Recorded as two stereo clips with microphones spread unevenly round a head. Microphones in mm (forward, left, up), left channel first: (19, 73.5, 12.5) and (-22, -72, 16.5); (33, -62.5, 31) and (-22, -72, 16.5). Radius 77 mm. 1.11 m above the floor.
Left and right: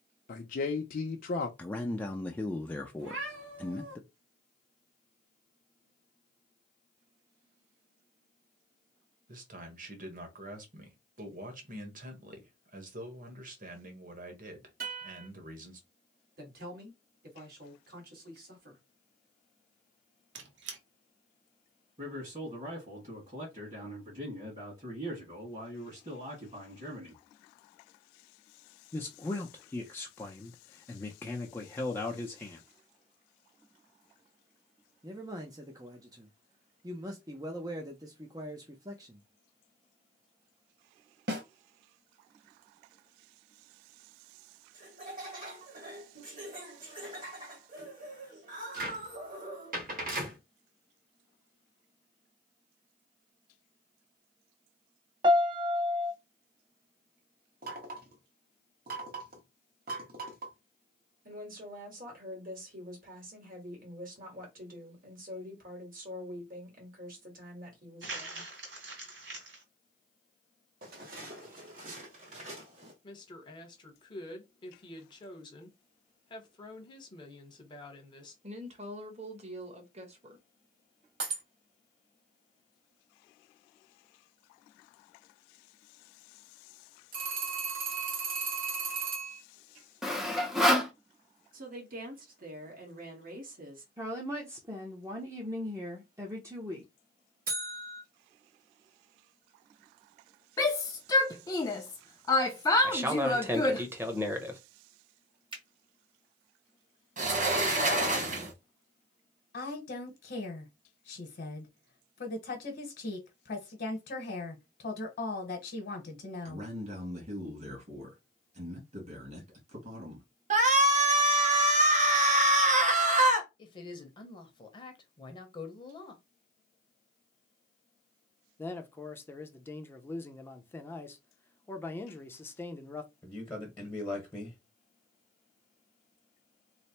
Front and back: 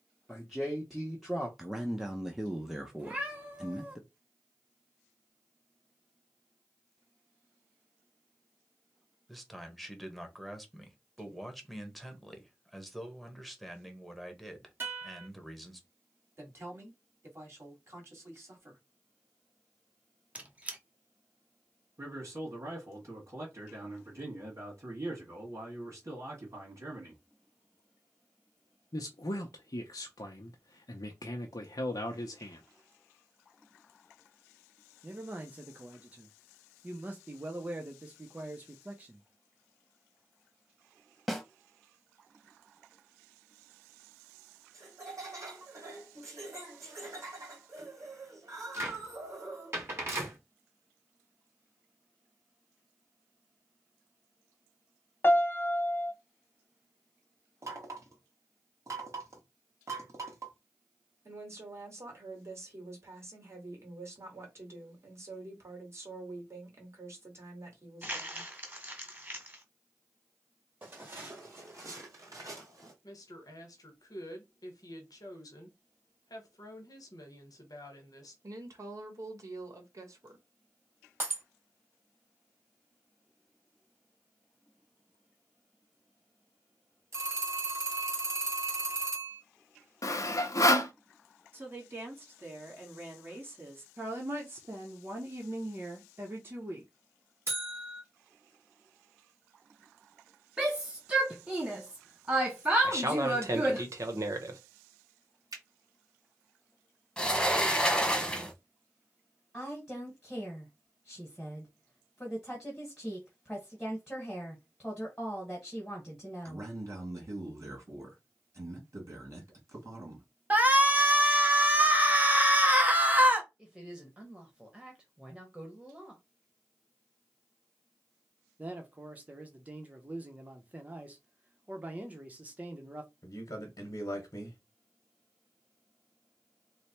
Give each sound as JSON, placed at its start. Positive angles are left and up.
{"t": 0.3, "sound": "a man speaking", "azimuth_deg": 105, "distance_m": 0.6}
{"t": 1.6, "sound": "a man speaking", "azimuth_deg": 140, "distance_m": 0.5}
{"t": 3.0, "sound": "a cat meowing", "azimuth_deg": -105, "distance_m": 1.3}
{"t": 9.3, "sound": "a man speaking", "azimuth_deg": -90, "distance_m": 1.2}
{"t": 14.8, "sound": "a guitar", "azimuth_deg": -135, "distance_m": 1.4}
{"t": 16.4, "sound": "a man speaking", "azimuth_deg": -135, "distance_m": 1.9}
{"t": 20.4, "sound": "a squeak", "azimuth_deg": -100, "distance_m": 0.8}
{"t": 22.0, "sound": "a man speaking", "azimuth_deg": -155, "distance_m": 1.7}
{"t": 28.9, "sound": "a man speaking", "azimuth_deg": 0, "distance_m": 0.5}
{"t": 35.0, "sound": "a man speaking", "azimuth_deg": -160, "distance_m": 0.6}
{"t": 41.3, "sound": "a snare drum", "azimuth_deg": -80, "distance_m": 1.0}
{"t": 44.7, "sound": "laughter", "azimuth_deg": -145, "distance_m": 1.9}
{"t": 48.7, "sound": "a cupboard door", "azimuth_deg": -140, "distance_m": 1.8}
{"t": 55.2, "sound": "a piano", "azimuth_deg": -40, "distance_m": 0.6}
{"t": 57.6, "sound": "knocking", "azimuth_deg": -140, "distance_m": 1.2}
{"t": 61.2, "sound": "a woman speaking", "azimuth_deg": -140, "distance_m": 1.8}
{"t": 68.0, "sound": "crumpling", "azimuth_deg": -115, "distance_m": 2.0}
{"t": 70.8, "sound": "footsteps", "azimuth_deg": -115, "distance_m": 1.8}
{"t": 73.0, "sound": "a woman speaking", "azimuth_deg": 15, "distance_m": 1.1}
{"t": 78.4, "sound": "a woman speaking", "azimuth_deg": -155, "distance_m": 1.2}
{"t": 81.2, "sound": "breaking glass", "azimuth_deg": -120, "distance_m": 1.8}
{"t": 87.1, "sound": "a phone ringing", "azimuth_deg": -140, "distance_m": 1.4}
{"t": 90.0, "sound": "sawing", "azimuth_deg": -15, "distance_m": 0.6}
{"t": 91.5, "sound": "a woman speaking", "azimuth_deg": -130, "distance_m": 1.5}
{"t": 94.0, "sound": "a woman speaking", "azimuth_deg": -175, "distance_m": 0.8}
{"t": 97.5, "sound": "a buzzer", "azimuth_deg": -135, "distance_m": 1.9}
{"t": 100.6, "sound": "a shout", "azimuth_deg": 135, "distance_m": 0.5}
{"t": 102.8, "sound": "a man speaking", "azimuth_deg": 180, "distance_m": 0.9}
{"t": 105.5, "sound": "a finger snap", "azimuth_deg": -165, "distance_m": 1.2}
{"t": 107.2, "sound": "a sliding door", "azimuth_deg": -70, "distance_m": 1.1}
{"t": 109.5, "sound": "a woman speaking", "azimuth_deg": 95, "distance_m": 1.1}
{"t": 116.5, "sound": "a man speaking", "azimuth_deg": -150, "distance_m": 2.0}
{"t": 120.5, "sound": "a shout", "azimuth_deg": -130, "distance_m": 1.0}
{"t": 123.6, "sound": "a woman speaking", "azimuth_deg": 125, "distance_m": 0.9}
{"t": 128.6, "sound": "a man speaking", "azimuth_deg": 145, "distance_m": 0.6}
{"t": 133.2, "sound": "a man speaking", "azimuth_deg": 0, "distance_m": 1.1}